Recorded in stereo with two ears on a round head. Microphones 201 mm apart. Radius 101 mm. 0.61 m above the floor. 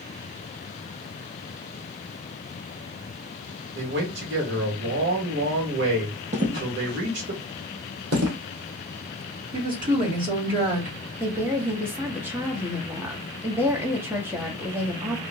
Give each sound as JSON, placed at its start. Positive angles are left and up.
{"t": 3.8, "sound": "a man speaking", "side_deg": -55, "distance_m": 1.8}
{"t": 6.3, "sound": "footsteps", "side_deg": -35, "distance_m": 1.3}
{"t": 9.5, "sound": "a woman speaking", "side_deg": -40, "distance_m": 1.8}
{"t": 11.2, "sound": "a woman speaking", "side_deg": -10, "distance_m": 0.7}